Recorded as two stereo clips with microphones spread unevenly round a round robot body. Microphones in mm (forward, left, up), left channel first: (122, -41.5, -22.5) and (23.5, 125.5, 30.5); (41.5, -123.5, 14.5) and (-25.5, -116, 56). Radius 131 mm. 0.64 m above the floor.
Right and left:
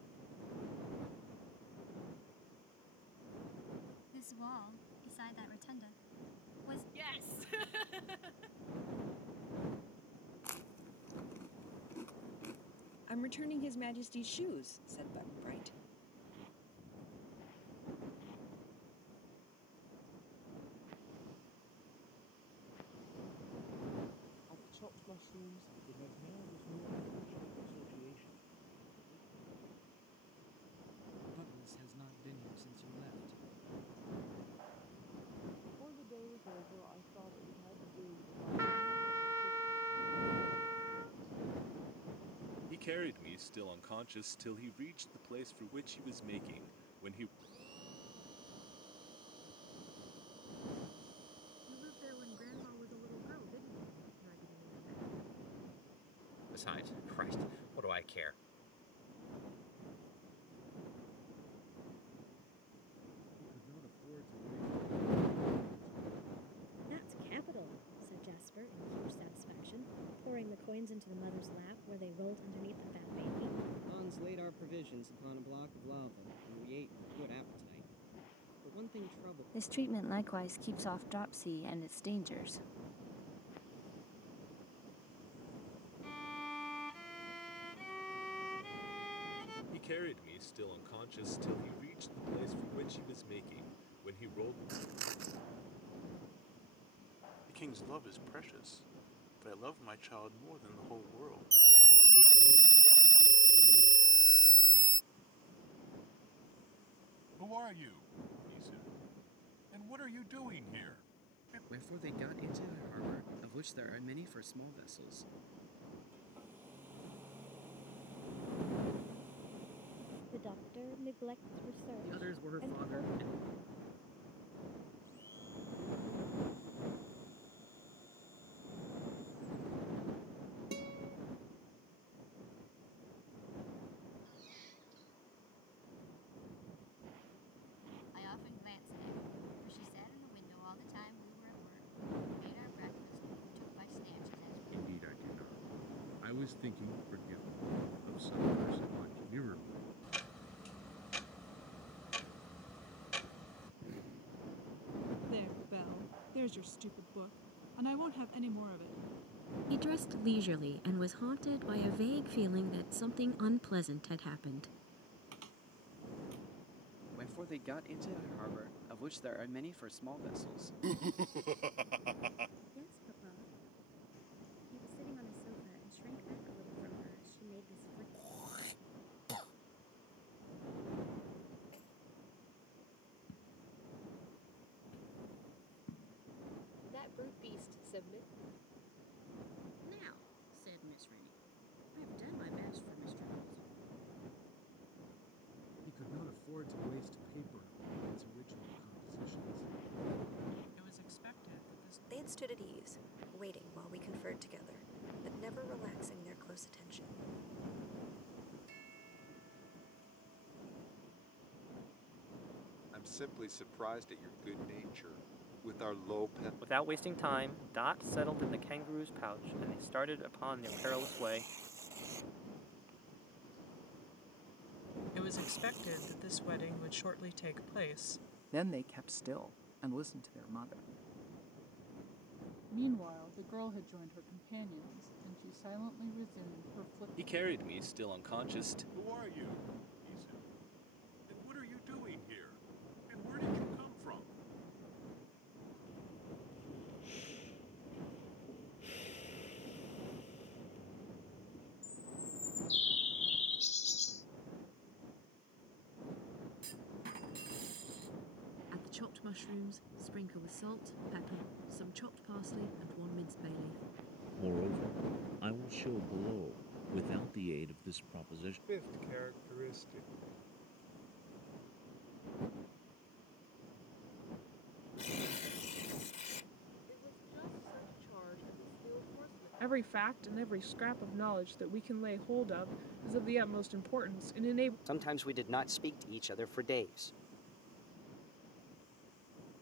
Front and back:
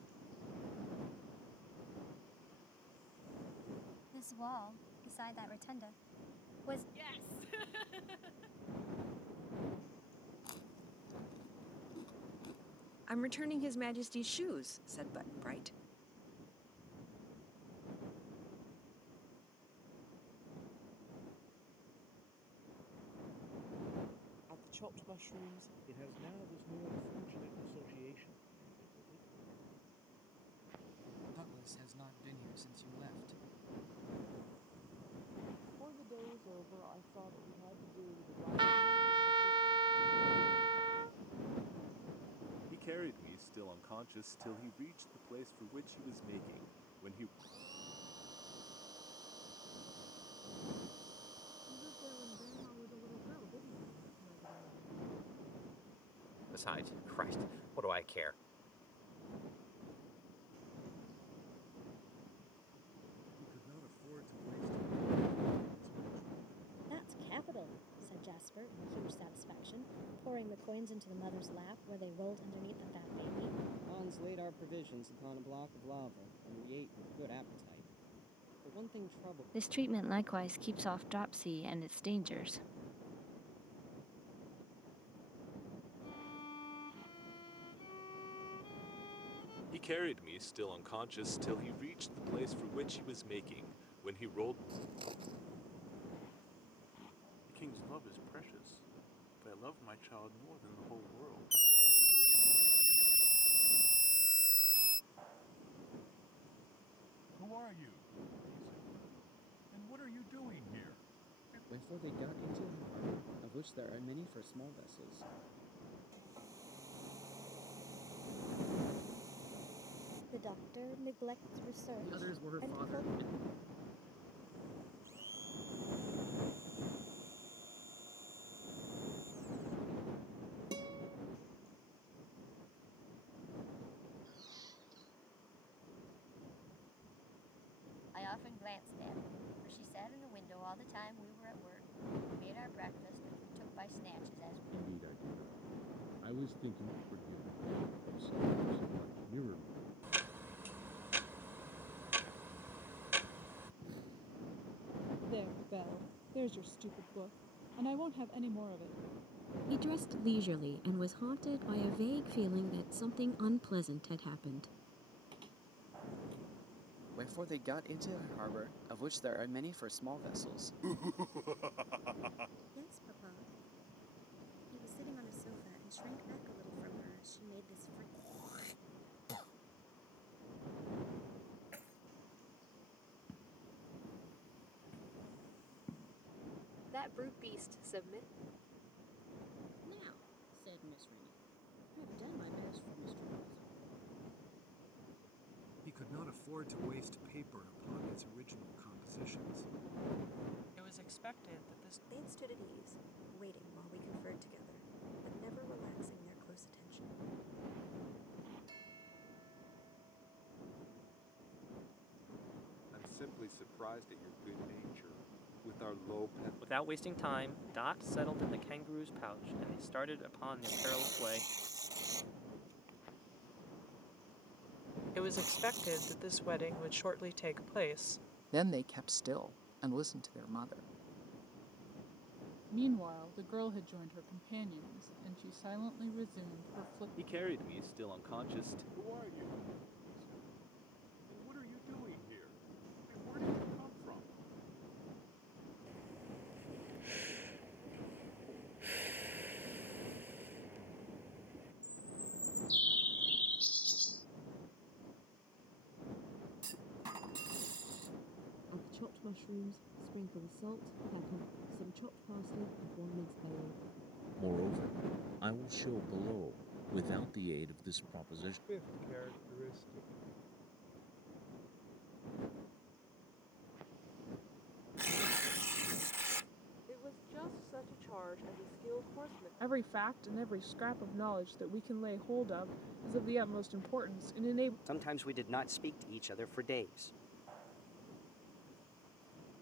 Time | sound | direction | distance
4.1 | a woman speaking | 40° right | ?
7.0 | laughter | 30° left | ?
10.4 | chewing | 20° left | ?
13.1 | a woman speaking | 60° right | ?
24.5 | a woman speaking | 135° right | ?
25.9 | a man speaking | 125° right | ?
31.4 | a man speaking | 170° right | ?
35.7 | a woman speaking | 150° right | ?
38.6 | a trumpet | 155° right | ?
42.7 | a man speaking | 90° left | ?
47.4 | a blender | 165° right | ?
51.7 | a woman speaking | 95° left | ?
56.5 | a man speaking | 45° right | ?
63.4 | a man speaking | 145° right | ?
66.9 | a woman speaking | straight behind | ?
73.9 | a man speaking | 170° left | ?
79.5 | a woman speaking | 60° right | ?
86.0 | a violin | 35° left | ?
89.7 | a man speaking | 80° right | ?
94.7 | scissors | 125° left | ?
97.5 | a man speaking | 20° left | ?
101.5 | a scream | 40° left | ?
107.4 | a man speaking | 50° left | ?
111.7 | a man speaking | 135° left | ?
116.1 | a hair dryer | 155° right | ?
120.3 | a woman speaking | 155° right | ?
122.0 | a man speaking | 175° left | ?
125.0 | a blender | 140° right | ?
130.7 | a guitar | 170° left | ?
134.2 | a squeak | straight behind | ?
138.1 | a woman speaking | 75° right | ?
144.7 | a man speaking | 130° left | ?
150.0 | ticking | 155° right | ?
153.8 | an explosion | 175° left | ?
155.3 | a woman speaking | 155° left | ?
159.7 | a woman speaking | 160° left | ?
165.3 | a cupboard door | 145° left | ?
167.2 | a man speaking | 135° right | ?
170.8 | laughter | 85° left | ?
172.8 | a woman speaking | 155° right | ?
178.1 | throat clearing | 5° left | ?
181.7 | keys jangling | 130° right | ?
183.3 | footsteps | 80° right | ?
186.9 | a woman speaking | 120° right | ?
189.8 | a woman speaking | 155° left | ?
195.8 | a man speaking | 135° right | ?
200.8 | a woman speaking | 80° right | ?
202.1 | a woman speaking | 25° left | ?
208.7 | a bell | 175° left | ?
212.9 | a man speaking | 25° left | ?
216.6 | a man speaking | 25° left | ?
220.6 | tearing paper | 160° right | ?
225.2 | a woman speaking | 65° right | ?
228.5 | a woman speaking | 140° right | ?
232.7 | a woman speaking | 155° right | ?
237.2 | a man speaking | 75° left | ?
238.9 | a man speaking | 110° left | ?
245.9 | breathing | 125° right | ?
251.8 | a bird | 30° right | ?
256.6 | a clunk | straight behind | ?
258.7 | a woman speaking | 120° left | ?
264.4 | a man speaking | 175° right | ?
268.7 | a man speaking | 75° left | ?
275.0 | tearing paper | 120° right | ?
276.9 | a woman speaking | 75° right | ?
279.6 | a woman speaking | 135° left | ?
284.9 | a man speaking | 5° left | ?